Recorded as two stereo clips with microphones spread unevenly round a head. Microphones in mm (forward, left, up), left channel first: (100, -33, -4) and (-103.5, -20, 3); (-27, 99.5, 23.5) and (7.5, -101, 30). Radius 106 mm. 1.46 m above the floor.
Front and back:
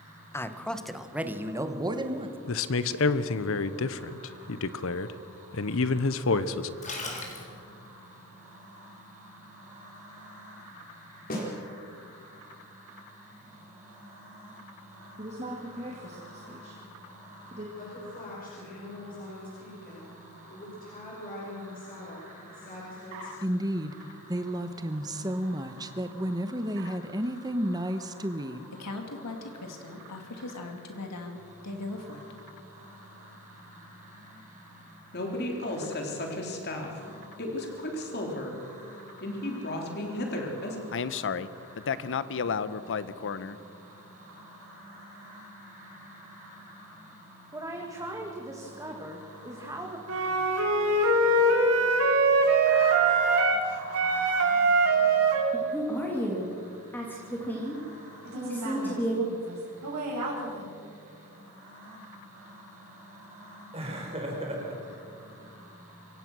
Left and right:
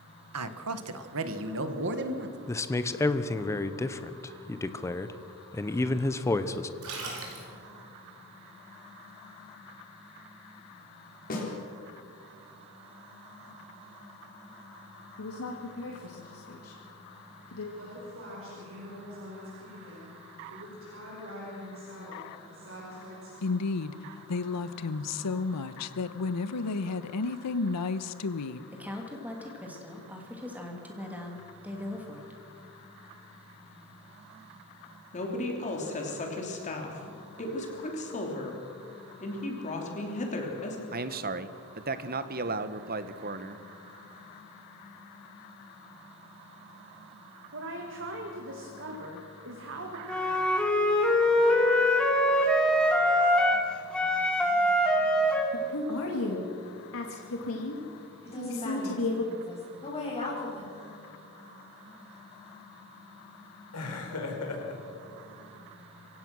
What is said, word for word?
I've crossed it already, you know, more than once. This makes everything very different, he declared, and even his voice was... He was not prepared for such a speech. He did not go flash the animals on its kingdom. It was Tad riding in summer, sad. Indeed, they loved him so much that whenever they had anything nice to eat, the Count of Monte Cristo offered his arm to Madame de Villefort. Nobody else has such a staff. It was Quicksilver, and he brought me hither as... I am sorry, but that cannot be allowed, replied the coroner. What I am trying to discover is how the... Who are you? asked the Queen. It doesn't you matter. Seem to be able to... Away, out of it.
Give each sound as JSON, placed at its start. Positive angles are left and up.
{"t": 0.3, "sound": "a man speaking", "azimuth_deg": -80, "distance_m": 1.3}
{"t": 2.5, "sound": "a man speaking", "azimuth_deg": 25, "distance_m": 1.0}
{"t": 6.8, "sound": "a splash", "azimuth_deg": -60, "distance_m": 4.0}
{"t": 11.3, "sound": "a snare drum", "azimuth_deg": 50, "distance_m": 4.0}
{"t": 15.2, "sound": "a woman speaking", "azimuth_deg": 115, "distance_m": 2.5}
{"t": 17.8, "sound": "a woman speaking", "azimuth_deg": -50, "distance_m": 5.5}
{"t": 23.4, "sound": "a woman speaking", "azimuth_deg": 105, "distance_m": 1.0}
{"t": 28.7, "sound": "a woman speaking", "azimuth_deg": 5, "distance_m": 3.0}
{"t": 35.1, "sound": "a woman speaking", "azimuth_deg": 45, "distance_m": 3.5}
{"t": 40.9, "sound": "a man speaking", "azimuth_deg": -30, "distance_m": 1.0}
{"t": 47.5, "sound": "a woman speaking", "azimuth_deg": -110, "distance_m": 2.0}
{"t": 50.1, "sound": "a flute", "azimuth_deg": -175, "distance_m": 3.0}
{"t": 55.5, "sound": "a woman speaking", "azimuth_deg": 80, "distance_m": 2.5}
{"t": 58.2, "sound": "a woman speaking", "azimuth_deg": 160, "distance_m": 6.0}
{"t": 63.7, "sound": "laughter", "azimuth_deg": 110, "distance_m": 4.5}